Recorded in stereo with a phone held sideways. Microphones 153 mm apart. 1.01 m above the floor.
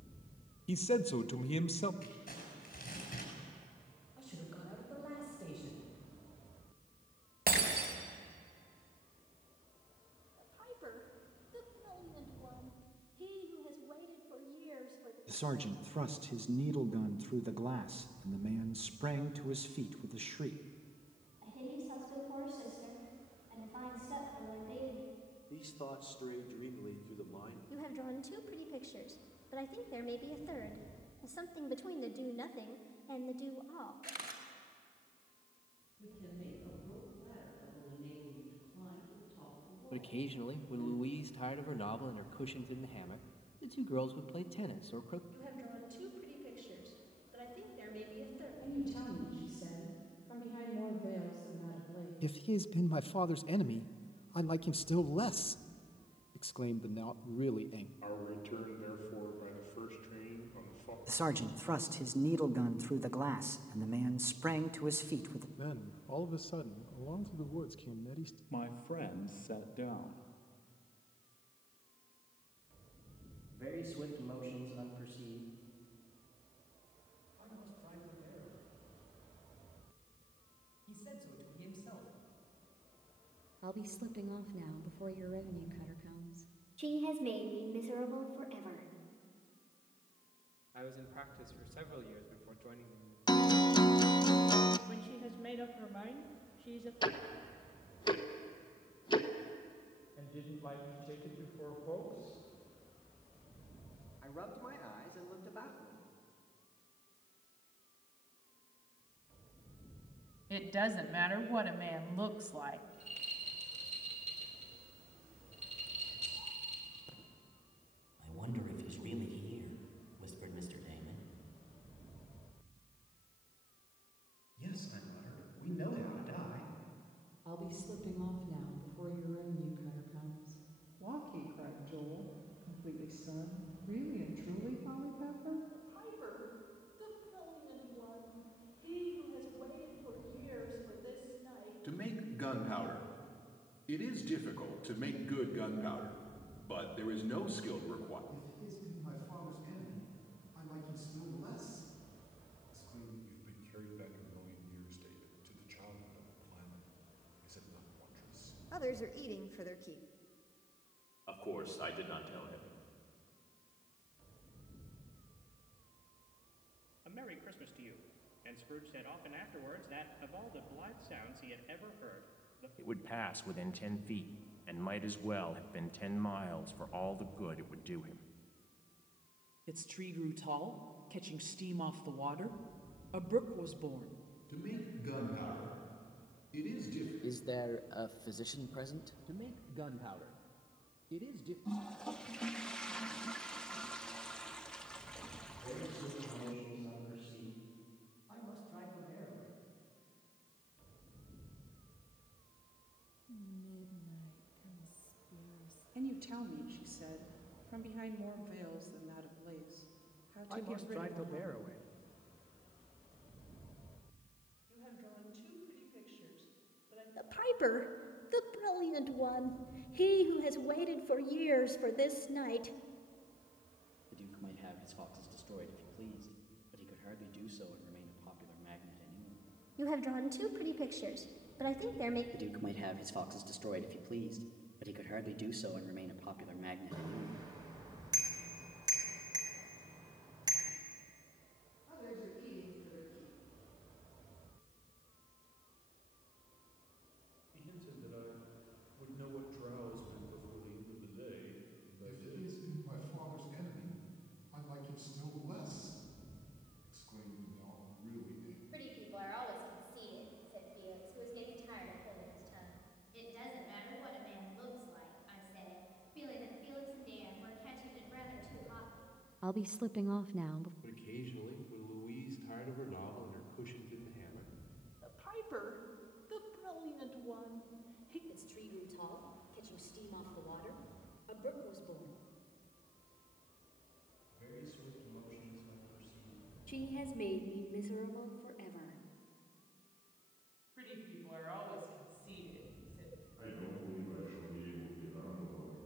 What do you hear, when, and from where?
0.7 s a man speaking: 45° left (ahead or behind), 0.9 m
2.0 s crumpling: 65° left (ahead or behind), 6 m
4.2 s a man speaking: 5° right (ahead or behind), 5 m
7.5 s breaking glass: 85° right, 3.5 m
10.4 s a woman speaking: 30° right (ahead or behind), 3 m
15.3 s a man speaking: 40° right (ahead or behind), 0.8 m
21.4 s a woman speaking: 60° right (ahead or behind), 3.5 m
25.5 s a man speaking: 35° left (ahead or behind), 2.5 m
27.7 s a woman speaking: 20° left (ahead or behind), 1.8 m
34.0 s a camera shutter: 70° right (ahead or behind), 2.5 m
36.0 s a woman speaking: 10° left (ahead or behind), 9 m
39.9 s a man speaking: 40° left (ahead or behind), 1.1 m
45.3 s a woman speaking: 65° right (ahead or behind), 4.5 m
48.6 s a woman speaking: 25° left (ahead or behind), 3.5 m
52.2 s a man speaking: 40° left (ahead or behind), 0.6 m
58.0 s a man speaking: 50° left (ahead or behind), 3 m
61.1 s a man speaking: 15° right (ahead or behind), 1.0 m
65.6 s a man speaking: 40° left (ahead or behind), 0.6 m
68.5 s a man speaking: 65° left (ahead or behind), 1.1 m
73.5 s a man speaking: 15° right (ahead or behind), 3 m
77.4 s a man speaking: 75° right (ahead or behind), 6 m
80.9 s a man speaking: 30° left (ahead or behind), 5.5 m
83.6 s a woman speaking: 80° right, 1.4 m
86.8 s a woman speaking: 45° right (ahead or behind), 3 m
90.7 s a man speaking: 65° right (ahead or behind), 1.6 m
93.3 s a guitar: 30° left (ahead or behind), 0.7 m
94.9 s a woman speaking: centre (ahead or behind), 1.8 m
97.0 s ticking: 30° left (ahead or behind), 1.3 m
100.2 s a woman speaking: 10° left (ahead or behind), 3.5 m
104.2 s a man speaking: 10° left (ahead or behind), 2.5 m
110.5 s a woman speaking: 25° right (ahead or behind), 1.4 m
112.9 s a rattle: 50° right (ahead or behind), 3.5 m
118.2 s a man speaking: 55° right (ahead or behind), 3 m
124.6 s a man speaking: 60° left (ahead or behind), 6 m
127.5 s a woman speaking: 40° right (ahead or behind), 4 m
131.0 s a woman speaking: 80° right, 2.5 m
135.7 s a woman speaking: 30° right (ahead or behind), 5.5 m
141.8 s a man speaking: 10° left (ahead or behind), 2.5 m
148.3 s a man speaking: 20° right (ahead or behind), 9.5 m
153.2 s a man speaking: 85° right, 4 m
158.7 s a woman speaking: 20° left (ahead or behind), 1.2 m
161.3 s a man speaking: 20° left (ahead or behind), 3 m
167.1 s a man speaking: 60° right (ahead or behind), 1.8 m
172.8 s a man speaking: 10° left (ahead or behind), 1.1 m
179.7 s a woman speaking: 65° right (ahead or behind), 1.4 m
184.5 s a man speaking: 70° left (ahead or behind), 4.5 m
187.2 s a man speaking: 25° left (ahead or behind), 0.7 m
189.3 s a man speaking: 35° right (ahead or behind), 0.8 m
191.7 s a toilet flushing: 5° left (ahead or behind), 0.7 m
195.5 s a man speaking: 5° right (ahead or behind), 7 m
198.3 s a man speaking: centre (ahead or behind), 9.5 m
203.3 s whispering: 30° left (ahead or behind), 0.8 m
205.9 s a woman speaking: 75° right (ahead or behind), 2.5 m
210.5 s a man speaking: 5° right (ahead or behind), 1.7 m
214.7 s a woman speaking: 45° right (ahead or behind), 5 m
217.2 s a woman speaking: 75° left (ahead or behind), 1.1 m
224.1 s a man speaking: 55° right (ahead or behind), 2 m
229.8 s a woman speaking: 20° right (ahead or behind), 1.7 m
232.3 s a man speaking: 75° right (ahead or behind), 1.7 m
236.9 s a bicycle bell: 25° right (ahead or behind), 3 m
241.9 s a woman speaking: 10° left (ahead or behind), 8.5 m
247.5 s a man speaking: 70° right (ahead or behind), 4.5 m
252.1 s a man speaking: 60° right (ahead or behind), 7.5 m
258.7 s a woman speaking: 25° right (ahead or behind), 6 m
263.1 s a woman speaking: centre (ahead or behind), 9 m
269.4 s a woman speaking: 5° right (ahead or behind), 0.6 m
270.8 s a man speaking: 60° left (ahead or behind), 3 m
275.0 s a woman speaking: 5° right (ahead or behind), 3 m
278.3 s a woman speaking: 65° left (ahead or behind), 3.5 m
284.3 s a man speaking: 60° left (ahead or behind), 8.5 m
286.7 s a woman speaking: 65° left (ahead or behind), 2.5 m
290.8 s a woman speaking: 10° right (ahead or behind), 6.5 m
293.4 s a man speaking: 30° right (ahead or behind), 9 m